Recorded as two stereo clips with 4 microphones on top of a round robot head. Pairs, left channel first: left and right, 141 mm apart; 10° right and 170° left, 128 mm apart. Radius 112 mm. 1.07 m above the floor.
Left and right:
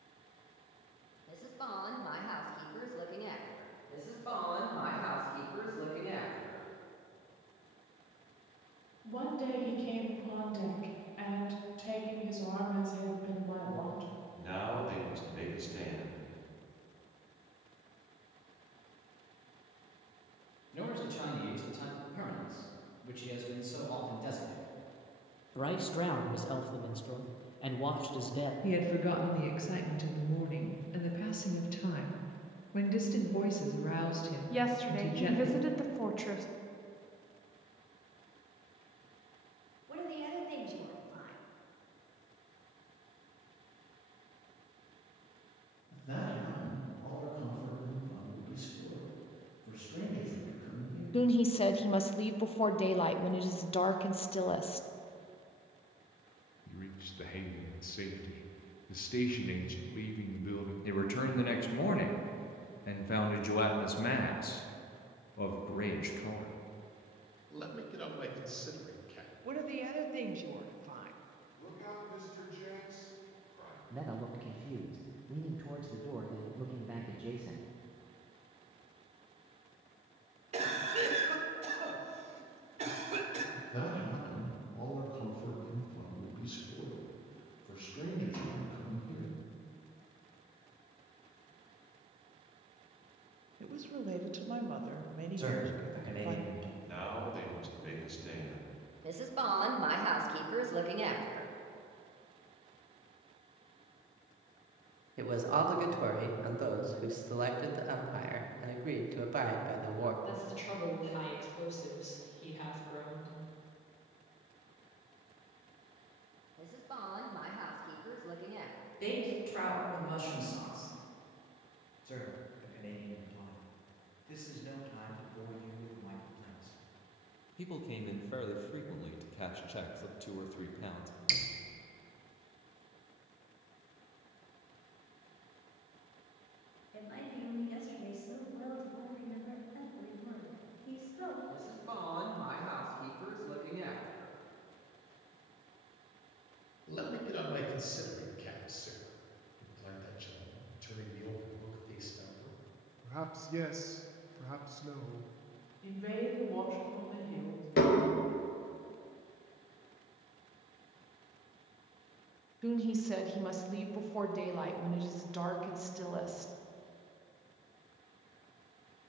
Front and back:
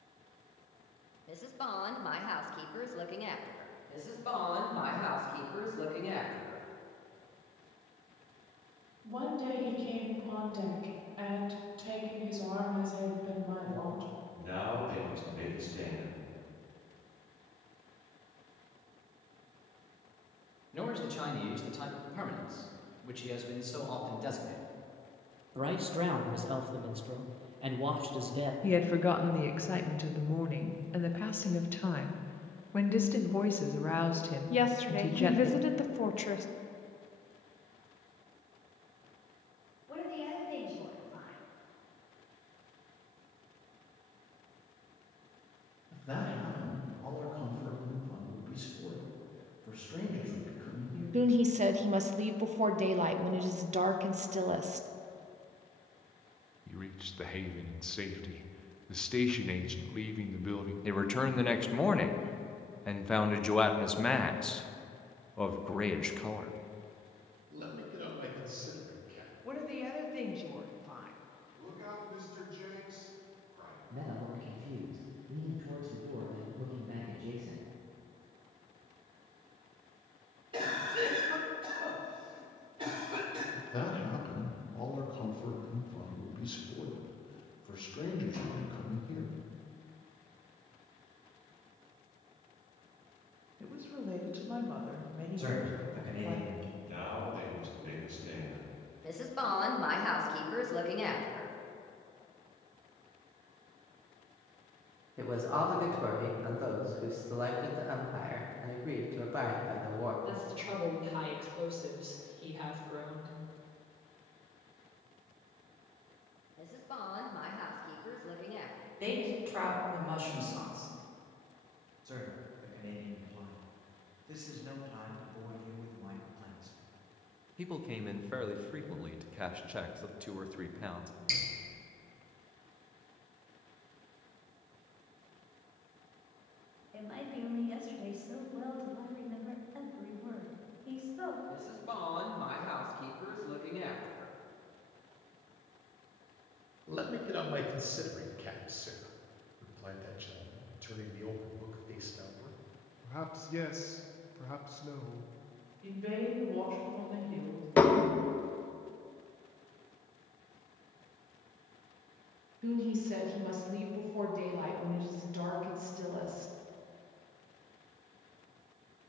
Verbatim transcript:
This is Bond, my housekeeper is looking after her. This is Bond, my housekeeper is looking after her. One day he came upon deck, and, taking his arm as had been my wont, "Now they must make a stand." Nor is the Chinese the type of permanence, which he has been so often designated. Thrice drowned was Elf the minstrel, and washed as dead. He had forgotten the excitement of the morning and the passing of time, when distant voices aroused him. Yesterday he, he visited the fortress. What are the other things you want to find? If that happened, all our comfort and fun would be spoiled, for strangers would be coming here. Soon he said he must leave before daylight, when it is dark and stillest. He reached the haven in safety, the station agent leaving the building. They returned the next morning and found a gelatinous mass of grayish color. Let me get out my considering cap. What are the other things you want to find? Look out, Mister Jenks, cried. Meta looked confused, leaning towards the door, then looking back at Jason. If that happened, all our comfort and fun would be spoiled, for strangers would be coming here. It was related to my mother many Sir, years ago. A Canadian. Now they must make a stand. Missus Bond, my housekeeper is looking after her. It was obligatory on those who selected the Empire and agreed to abide by the war. That's the trouble with high explosives, he half groaned. Missus Bond, my housekeeper is looking after her. Baked trout with mushroom sauce. Sir, the Canadian replied, this is no time to bore you with my complaints. People came in fairly frequently to cash checks of two or three pounds. It might be only yesterday, so well do I remember every word he spoke. Missus Bond, my housekeeper is looking after her. Let me get out my considering cap, sir, replied that gentleman, turning the open book face downward. Perhaps yes, perhaps no. In vain the watchman on the hill. Soon he said he must leave before daylight, when it is dark and stillest.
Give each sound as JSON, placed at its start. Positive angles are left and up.
{"t": 1.3, "sound": "a woman speaking", "azimuth_deg": 30, "distance_m": 0.8}
{"t": 3.9, "sound": "a woman speaking", "azimuth_deg": 15, "distance_m": 1.3}
{"t": 9.0, "sound": "a woman speaking", "azimuth_deg": 115, "distance_m": 2.0}
{"t": 14.3, "sound": "a man speaking", "azimuth_deg": -175, "distance_m": 3.0}
{"t": 20.7, "sound": "a man speaking", "azimuth_deg": 75, "distance_m": 1.7}
{"t": 25.6, "sound": "a man speaking", "azimuth_deg": 135, "distance_m": 0.8}
{"t": 28.6, "sound": "a woman speaking", "azimuth_deg": 65, "distance_m": 0.7}
{"t": 34.5, "sound": "a woman speaking", "azimuth_deg": 0, "distance_m": 0.5}
{"t": 39.9, "sound": "a woman speaking", "azimuth_deg": -85, "distance_m": 1.1}
{"t": 45.9, "sound": "a man speaking", "azimuth_deg": 65, "distance_m": 1.7}
{"t": 51.1, "sound": "a woman speaking", "azimuth_deg": 140, "distance_m": 0.5}
{"t": 56.7, "sound": "a man speaking", "azimuth_deg": 75, "distance_m": 0.7}
{"t": 60.8, "sound": "a man speaking", "azimuth_deg": 75, "distance_m": 0.6}
{"t": 67.5, "sound": "a man speaking", "azimuth_deg": 175, "distance_m": 1.4}
{"t": 69.4, "sound": "a woman speaking", "azimuth_deg": -105, "distance_m": 0.7}
{"t": 71.6, "sound": "a man speaking", "azimuth_deg": 115, "distance_m": 3.0}
{"t": 73.9, "sound": "a man speaking", "azimuth_deg": -170, "distance_m": 0.7}
{"t": 80.5, "sound": "a cough", "azimuth_deg": -135, "distance_m": 1.2}
{"t": 83.5, "sound": "a man speaking", "azimuth_deg": 40, "distance_m": 1.5}
{"t": 88.3, "sound": "a snare drum", "azimuth_deg": 165, "distance_m": 2.0}
{"t": 93.6, "sound": "a woman speaking", "azimuth_deg": -115, "distance_m": 0.8}
{"t": 95.4, "sound": "a man speaking", "azimuth_deg": -145, "distance_m": 1.6}
{"t": 96.8, "sound": "a man speaking", "azimuth_deg": 180, "distance_m": 2.0}
{"t": 99.0, "sound": "a woman speaking", "azimuth_deg": -100, "distance_m": 0.9}
{"t": 105.2, "sound": "a man speaking", "azimuth_deg": -115, "distance_m": 0.9}
{"t": 110.2, "sound": "a woman speaking", "azimuth_deg": 130, "distance_m": 2.0}
{"t": 116.6, "sound": "a woman speaking", "azimuth_deg": -35, "distance_m": 0.6}
{"t": 119.0, "sound": "a woman speaking", "azimuth_deg": 95, "distance_m": 2.5}
{"t": 122.0, "sound": "a man speaking", "azimuth_deg": 110, "distance_m": 1.6}
{"t": 127.6, "sound": "a man speaking", "azimuth_deg": 90, "distance_m": 0.7}
{"t": 131.3, "sound": "dripping", "azimuth_deg": -170, "distance_m": 0.6}
{"t": 136.9, "sound": "a woman speaking", "azimuth_deg": 90, "distance_m": 1.8}
{"t": 141.5, "sound": "a woman speaking", "azimuth_deg": -30, "distance_m": 1.0}
{"t": 146.9, "sound": "a man speaking", "azimuth_deg": 95, "distance_m": 1.3}
{"t": 153.0, "sound": "a man speaking", "azimuth_deg": -50, "distance_m": 0.6}
{"t": 155.8, "sound": "a woman speaking", "azimuth_deg": 160, "distance_m": 2.5}
{"t": 157.8, "sound": "dishes clattering", "azimuth_deg": 65, "distance_m": 0.6}
{"t": 162.6, "sound": "a woman speaking", "azimuth_deg": 180, "distance_m": 1.1}